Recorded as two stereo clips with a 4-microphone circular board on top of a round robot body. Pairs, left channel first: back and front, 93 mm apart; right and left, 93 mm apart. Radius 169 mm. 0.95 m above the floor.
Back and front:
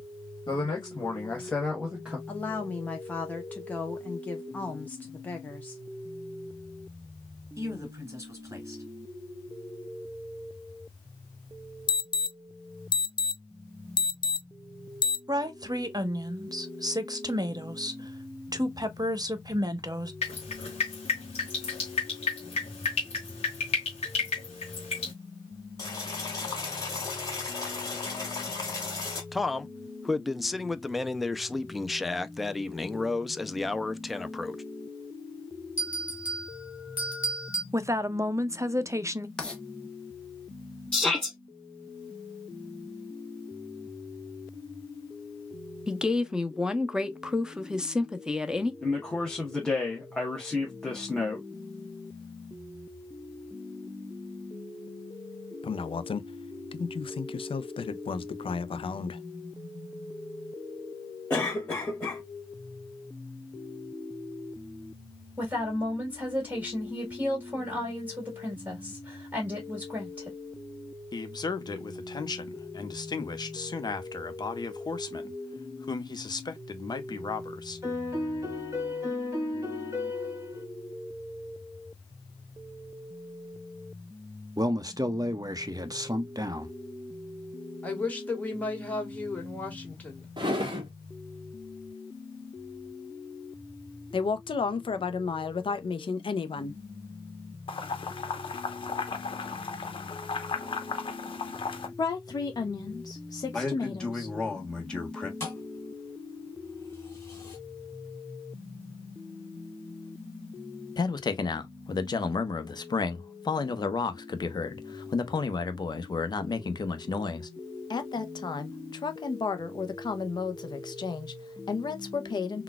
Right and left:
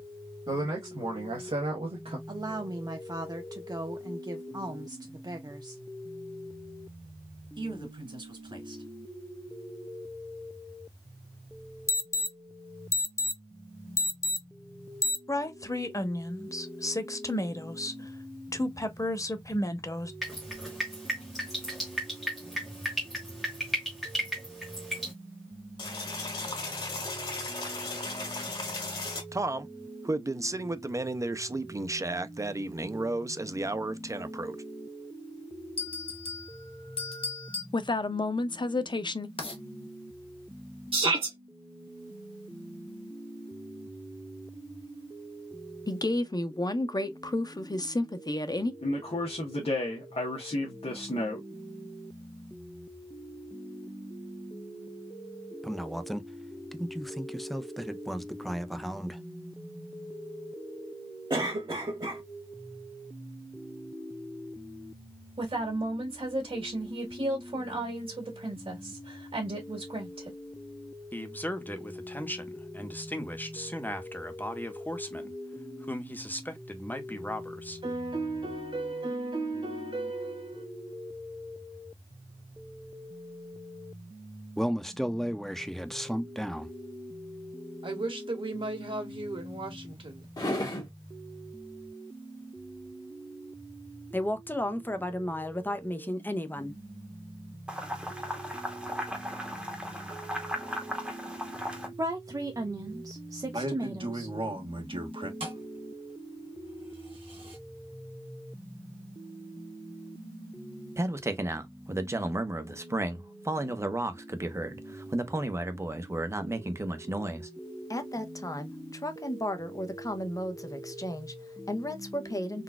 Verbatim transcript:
So the next morning I set out with a cup. Allow me, my father, to go and give alms to the beggars. Here the princess was placed. Fry three onions, six tomatoes, two peppers or pimentos, Tom, who had been sitting with the men in their sleeping shack that evening, rose as the hour of ten approached. Without a moment's hesitation, Shut! He gave me one great proof of his sympathy at any... In the course of the day, I received this note. Come now, Watson. Didn't you think yourself that it was the cry of a hound? Without a moment's hesitation, he appealed for an audience with the princess, and it was granted. He observed it with attention, and distinguished soon after a body of horsemen, whom he suspected might be robbers. Wilma still lay where she had slumped down. I wish that we might have you in Washington. They walked along for about a mile without meeting anyone. Fry three onions, six I tomatoes. I have been doing wrong, my dear Prince. Ted was taken out, where the gentle murmur of the spring falling over the rocks could be heard, when the Pony Rider boys were not making too much noise. At that time, truck and barter were the common modes of exchange, and rents were paid in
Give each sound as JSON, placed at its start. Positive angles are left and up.
{"t": 0.5, "sound": "a man speaking", "azimuth_deg": 135, "distance_m": 1.4}
{"t": 2.3, "sound": "a woman speaking", "azimuth_deg": 110, "distance_m": 0.9}
{"t": 7.6, "sound": "a man speaking", "azimuth_deg": 60, "distance_m": 1.9}
{"t": 11.9, "sound": "an alarm", "azimuth_deg": -150, "distance_m": 0.6}
{"t": 15.3, "sound": "a woman speaking", "azimuth_deg": -40, "distance_m": 0.8}
{"t": 20.2, "sound": "dripping", "azimuth_deg": 180, "distance_m": 0.9}
{"t": 25.8, "sound": "boiling", "azimuth_deg": -130, "distance_m": 1.9}
{"t": 29.3, "sound": "a man speaking", "azimuth_deg": 85, "distance_m": 0.6}
{"t": 35.8, "sound": "a bell", "azimuth_deg": -75, "distance_m": 1.2}
{"t": 37.7, "sound": "a woman speaking", "azimuth_deg": -55, "distance_m": 0.5}
{"t": 39.4, "sound": "writing", "azimuth_deg": -100, "distance_m": 1.3}
{"t": 40.9, "sound": "a shout", "azimuth_deg": 105, "distance_m": 1.3}
{"t": 45.9, "sound": "a woman speaking", "azimuth_deg": -80, "distance_m": 0.7}
{"t": 48.8, "sound": "a man speaking", "azimuth_deg": -100, "distance_m": 1.0}
{"t": 55.6, "sound": "a man speaking", "azimuth_deg": 180, "distance_m": 0.5}
{"t": 61.3, "sound": "a cough", "azimuth_deg": 115, "distance_m": 1.5}
{"t": 65.4, "sound": "a woman speaking", "azimuth_deg": 70, "distance_m": 1.6}
{"t": 71.1, "sound": "a man speaking", "azimuth_deg": -155, "distance_m": 1.0}
{"t": 77.8, "sound": "a piano", "azimuth_deg": 65, "distance_m": 1.9}
{"t": 84.6, "sound": "a man speaking", "azimuth_deg": -5, "distance_m": 0.5}
{"t": 87.8, "sound": "a woman speaking", "azimuth_deg": 105, "distance_m": 1.7}
{"t": 90.4, "sound": "a drawer", "azimuth_deg": -40, "distance_m": 0.5}
{"t": 94.1, "sound": "a woman speaking", "azimuth_deg": -160, "distance_m": 0.7}
{"t": 97.7, "sound": "boiling", "azimuth_deg": 170, "distance_m": 1.1}
{"t": 102.0, "sound": "a woman speaking", "azimuth_deg": 140, "distance_m": 0.6}
{"t": 103.5, "sound": "a man speaking", "azimuth_deg": 100, "distance_m": 1.6}
{"t": 105.4, "sound": "a thud", "azimuth_deg": 120, "distance_m": 2.0}
{"t": 111.0, "sound": "a man speaking", "azimuth_deg": 145, "distance_m": 0.8}
{"t": 117.9, "sound": "a woman speaking", "azimuth_deg": -140, "distance_m": 0.7}